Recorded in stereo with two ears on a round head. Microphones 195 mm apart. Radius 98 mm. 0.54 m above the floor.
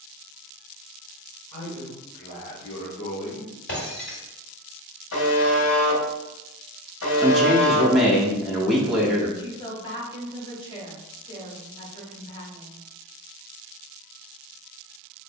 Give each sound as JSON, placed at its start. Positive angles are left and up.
{"t": 1.5, "sound": "a man speaking", "side_deg": 20, "distance_m": 1.6}
{"t": 3.7, "sound": "breaking glass", "side_deg": 60, "distance_m": 1.4}
{"t": 5.1, "sound": "a buzzer", "side_deg": 75, "distance_m": 1.0}
{"t": 7.2, "sound": "a man speaking", "side_deg": 0, "distance_m": 0.7}
{"t": 9.4, "sound": "a woman speaking", "side_deg": 20, "distance_m": 1.4}